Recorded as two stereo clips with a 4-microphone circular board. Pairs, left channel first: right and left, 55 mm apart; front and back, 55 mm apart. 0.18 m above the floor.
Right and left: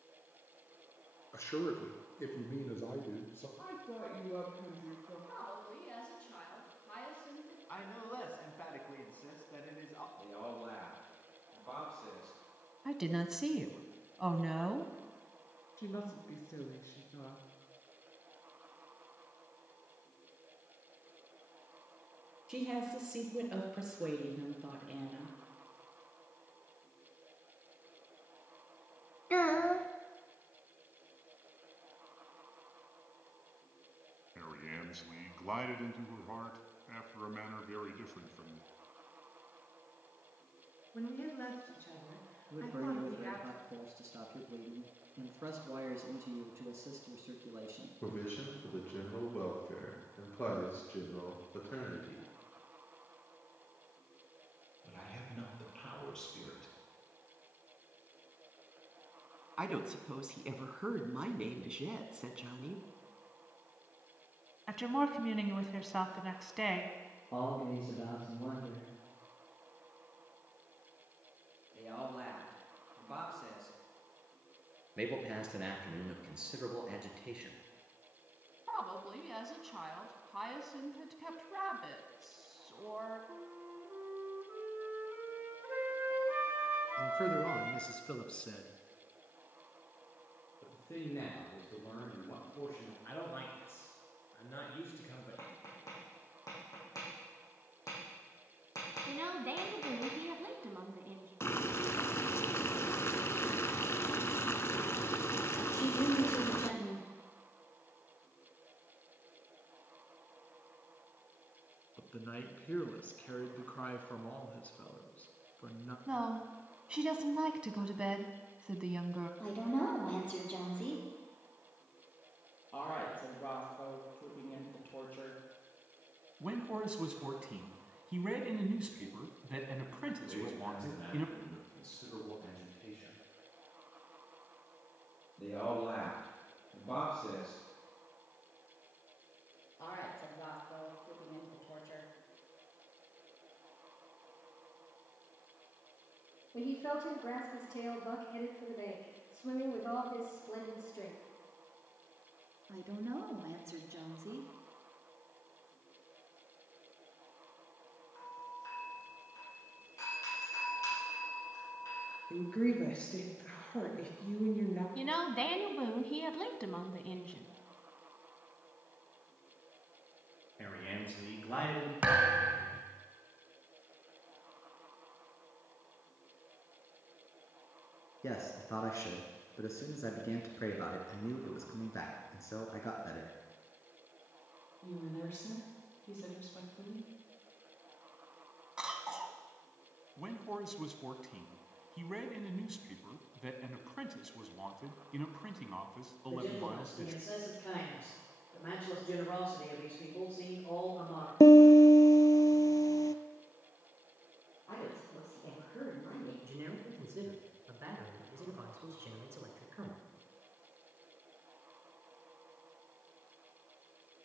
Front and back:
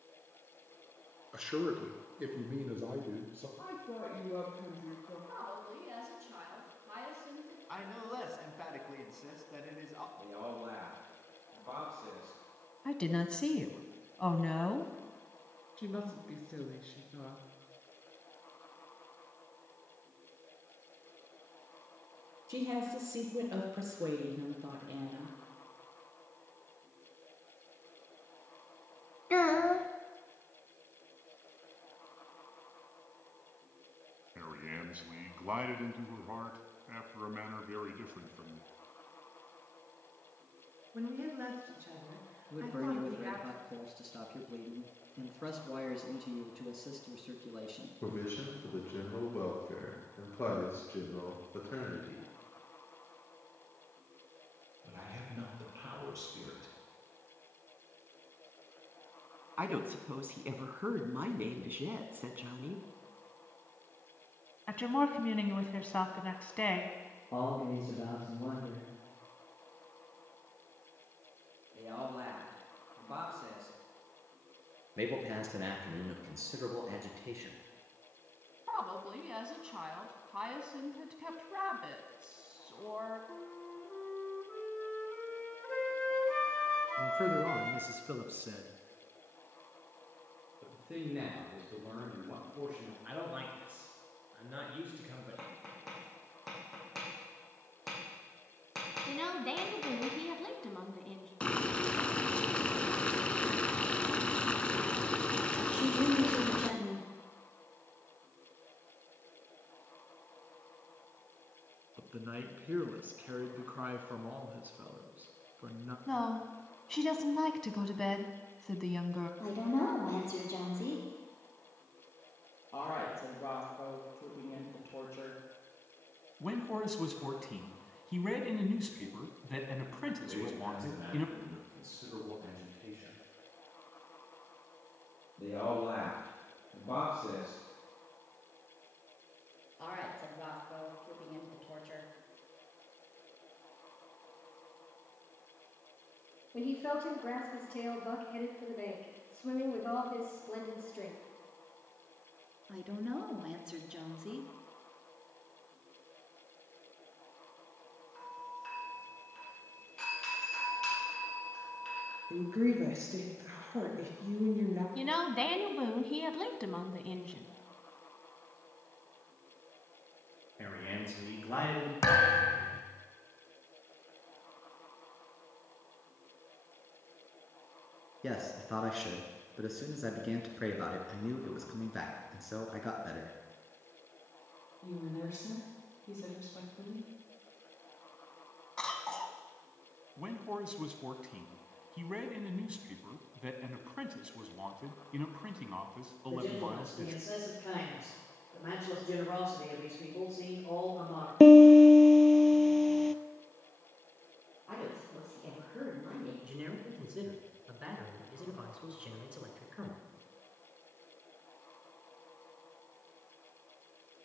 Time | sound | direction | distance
1.3 | a man speaking | 100° right | 2 m
3.6 | a woman speaking | 25° right | 3 m
5.3 | a woman speaking | 155° right | 4 m
7.7 | a man speaking | 90° right | 1.8 m
10.2 | a man speaking | 165° right | 6 m
12.8 | a woman speaking | 25° left | 1.0 m
15.8 | a woman speaking | 70° right | 2.5 m
22.5 | a woman speaking | 165° left | 3 m
29.3 | a child speaking | 45° right | 0.8 m
34.4 | a man speaking | straight behind | 1.2 m
40.9 | a woman speaking | 140° right | 3 m
42.5 | a man speaking | 110° left | 1.6 m
48.0 | a man speaking | 45° right | 4 m
54.8 | a man speaking | 170° right | 5 m
59.6 | a woman speaking | 155° left | 1.2 m
64.7 | a woman speaking | 5° left | 1.1 m
67.3 | a man speaking | 35° right | 3.5 m
71.7 | a man speaking | 175° right | 4.5 m
75.0 | a man speaking | 160° left | 2.5 m
78.7 | a woman speaking | 170° left | 1.0 m
83.3 | a flute | 65° left | 1.6 m
87.0 | a man speaking | 155° right | 1.4 m
90.6 | a man speaking | 115° right | 4 m
93.0 | a man speaking | 125° right | 3 m
95.4 | tapping | 85° right | 6.5 m
99.1 | a woman speaking | 70° left | 1.5 m
101.4 | boiling | 65° right | 0.5 m
105.7 | a woman speaking | 110° right | 4.5 m
112.0 | a man speaking | 140° right | 1.5 m
116.1 | a woman speaking | 70° left | 1.0 m
119.4 | a woman speaking | 30° right | 4.5 m
122.7 | a woman speaking | 35° right | 3.5 m
126.4 | a man speaking | 80° left | 1.1 m
130.3 | a man speaking | 160° right | 5.5 m
135.4 | a man speaking | 15° right | 5.5 m
139.8 | a woman speaking | 75° right | 3.5 m
146.5 | a woman speaking | 65° right | 4 m
152.7 | a woman speaking | 110° left | 1.7 m
158.2 | a doorbell | 80° right | 5.5 m
162.3 | a woman speaking | 160° right | 3 m
164.9 | a woman speaking | 55° right | 1.0 m
170.6 | a man speaking | 40° right | 3 m
172.0 | a thud | 25° left | 1.6 m
178.2 | a man speaking | 95° right | 1.9 m
184.8 | a woman speaking | 40° right | 5.5 m
188.8 | a cough | 45° left | 1.3 m
190.2 | a man speaking | 160° left | 1.1 m
196.3 | a man speaking | 35° right | 7 m
201.4 | a piano | 85° right | 0.6 m
204.7 | a woman speaking | 95° right | 5 m
206.4 | a man speaking | 115° left | 2.5 m